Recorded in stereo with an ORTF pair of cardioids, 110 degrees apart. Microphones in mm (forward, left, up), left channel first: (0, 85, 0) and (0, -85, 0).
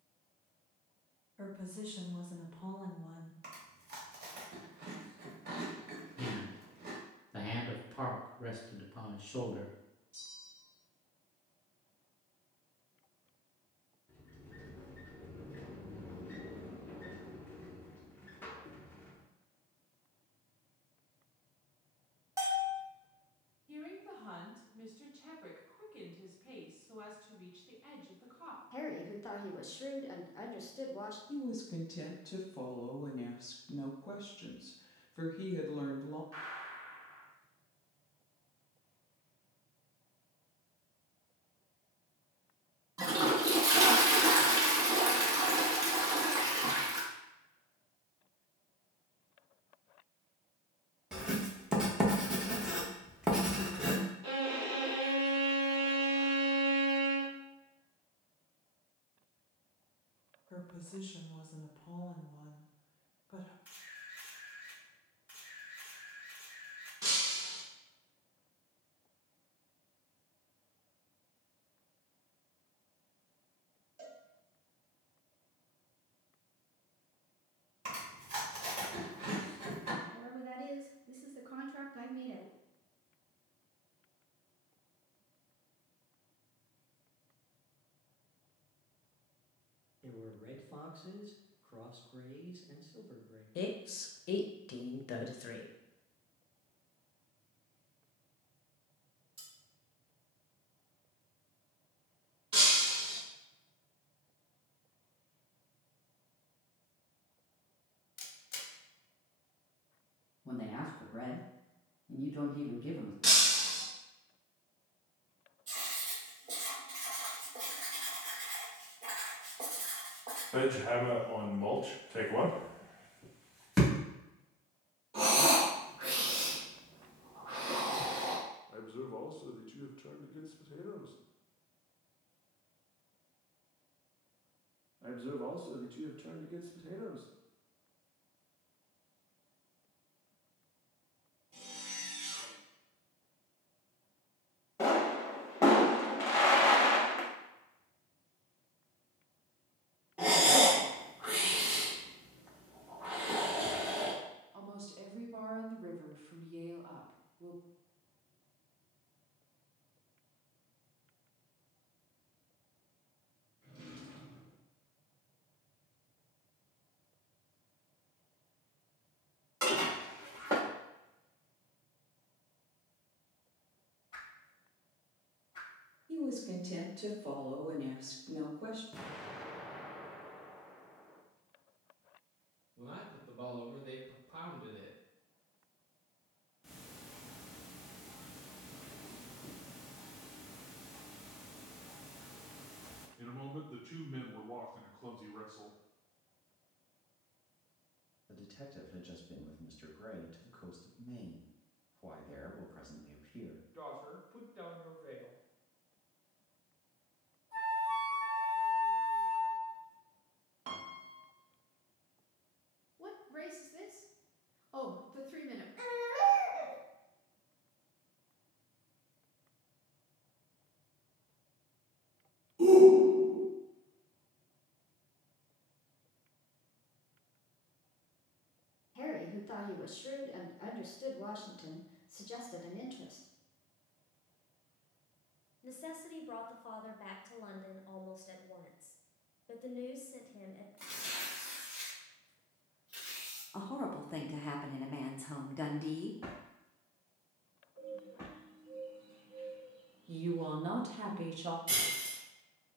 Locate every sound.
1.4 s a woman speaking: 10° right, 1.8 m; by 3.3 s 5° right, 0.8 m
3.4 s chewing: 65° right, 1.1 m
6.2 s a man speaking: 5° left, 1.5 m
10.1 s a bell: 50° right, 1.8 m
14.1 s a sliding door: 10° left, 0.6 m
22.4 s a bell: 20° right, 0.7 m
23.7 s a woman speaking: 5° right, 1.6 m
28.7 s a woman speaking: 20° left, 0.8 m
31.3 s a woman speaking: 20° left, 1.0 m
36.3 s a gunshot: 20° right, 1.3 m
43.0 s a toilet flushing: 20° right, 0.8 m
51.1 s writing: 5° right, 0.8 m
54.2 s a violin: 35° right, 1.9 m
60.5 s a woman speaking: 30° left, 0.7 m
63.6 s a camera shutter: 10° right, 1.9 m
67.0 s breaking glass: 20° right, 1.4 m
74.0 s a cowbell: 55° right, 1.3 m
77.8 s chewing: 45° right, 1.8 m
80.0 s a woman speaking: 55° right, 0.6 m
90.0 s a man speaking: 10° right, 1.2 m
93.5 s a woman speaking: 70° left, 0.7 m
99.4 s cutlery clinking: 30° right, 1.9 m
102.5 s breaking glass: 30° right, 1.9 m
108.2 s a camera shutter: 65° left, 0.7 m
110.5 s a man speaking: 25° left, 1.0 m
113.2 s breaking glass: straight ahead, 1.5 m
115.7 s writing: 45° right, 1.1 m
120.5 s hammering: straight ahead, 1.5 m
125.1 s breathing: 30° right, 1.5 m
128.7 s a man speaking: 30° left, 0.7 m
135.0 s a man speaking: 30° right, 1.1 m
141.5 s a zipper: 35° right, 1.4 m
144.8 s a pop: 20° left, 1.0 m
150.2 s breathing: 10° right, 1.0 m
154.5 s a woman speaking: 40° right, 1.0 m
163.6 s a drawer: 30° right, 1.9 m
169.6 s dishes clattering: 20° right, 1.6 m
174.1 s a whoosh: 30° left, 0.9 m
176.1 s a woman speaking: 40° right, 1.5 m
178.9 s an explosion: straight ahead, 0.5 m
182.8 s a man speaking: 50° right, 1.2 m
186.6 s ticking: straight ahead, 0.5 m
193.2 s a man speaking: 25° right, 1.4 m
198.3 s a man speaking: 5° left, 1.2 m
203.7 s a woman speaking: 10° right, 1.5 m
207.5 s a flute: 50° right, 2.0 m
210.7 s a piano: 45° right, 0.6 m
213.0 s a woman speaking: 5° right, 0.9 m
215.8 s a baby crying: 55° right, 1.4 m
222.6 s a shout: 40° right, 1.4 m
228.9 s a woman speaking: 35° left, 0.7 m
235.6 s a woman speaking: 45° left, 0.7 m
240.8 s tearing paper: 10° right, 1.4 m
243.5 s a woman speaking: 15° left, 0.5 m
246.2 s a drawer: 15° right, 1.3 m
247.8 s a bird: 60° right, 1.5 m
250.1 s a woman speaking: 40° right, 0.9 m
251.7 s breaking glass: 30° right, 1.5 m